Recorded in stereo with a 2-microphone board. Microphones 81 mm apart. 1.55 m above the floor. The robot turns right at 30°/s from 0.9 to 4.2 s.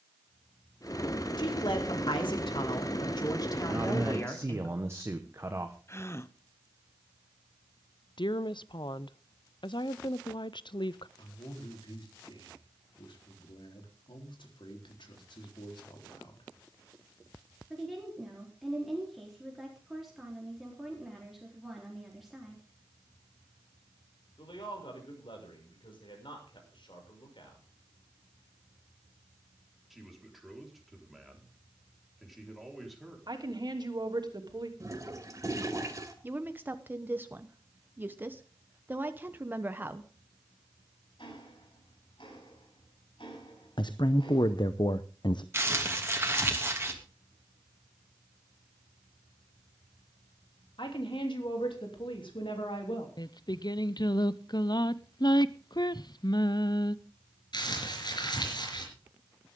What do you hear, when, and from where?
1.4 s a woman speaking: 65° left, 3 m; by 4.7 s 150° left, 3 m
3.7 s a man speaking: 15° right (ahead or behind), 1.4 m; by 5.8 s 30° right (ahead or behind), 1.4 m
5.9 s a gasp: 35° left (ahead or behind), 0.7 m
8.2 s a woman speaking: 70° left (ahead or behind), 0.5 m
11.2 s a man speaking: 75° left (ahead or behind), 4 m
17.7 s a woman speaking: centre (ahead or behind), 3.5 m
24.4 s a man speaking: 80° left, 6 m
29.9 s a man speaking: centre (ahead or behind), 4.5 m
33.3 s a woman speaking: 60° right (ahead or behind), 3 m
34.8 s a toilet flushing: 40° right (ahead or behind), 2 m
36.2 s a woman speaking: 25° right (ahead or behind), 1.0 m
41.2 s ticking: 80° left, 6 m
43.8 s a man speaking: 65° left (ahead or behind), 0.7 m
45.5 s crumpling: 30° right (ahead or behind), 2.5 m
50.8 s a woman speaking: 85° left, 3 m
53.2 s singing: 60° left (ahead or behind), 0.6 m
57.5 s crumpling: 60° left (ahead or behind), 4.5 m